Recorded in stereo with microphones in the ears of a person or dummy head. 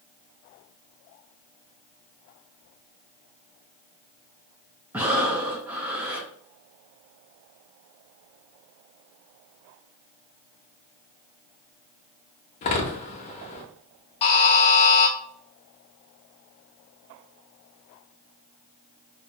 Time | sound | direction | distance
4.9 | breathing | centre (ahead or behind) | 0.6 m
12.6 | a door slam | 45° left (ahead or behind) | 1.3 m
14.2 | a buzzer | 35° left (ahead or behind) | 1.0 m